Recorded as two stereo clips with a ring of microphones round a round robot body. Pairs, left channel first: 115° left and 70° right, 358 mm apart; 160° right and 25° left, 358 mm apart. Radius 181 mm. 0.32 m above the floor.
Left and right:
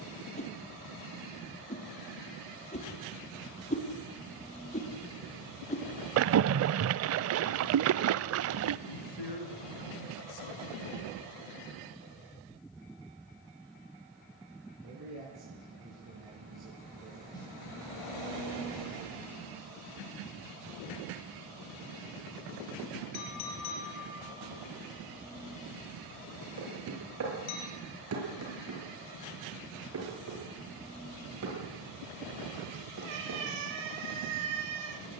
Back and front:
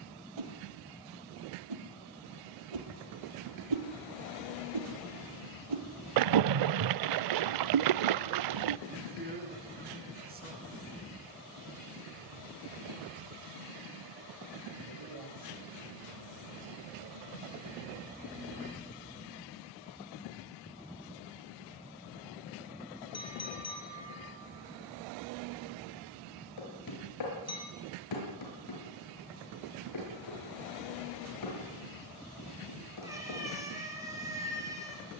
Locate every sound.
0.4 s a whoosh: 40° left, 3.5 m
6.2 s a splash: 15° right, 0.5 m
8.9 s a man speaking: 90° left, 4.5 m
14.8 s a man speaking: 10° right, 8.5 m
17.3 s a snare drum: 170° right, 9.5 m
23.1 s a clink: 125° left, 5.5 m
26.6 s knocking: 120° right, 5.5 m
33.0 s a cat meowing: 60° right, 3.5 m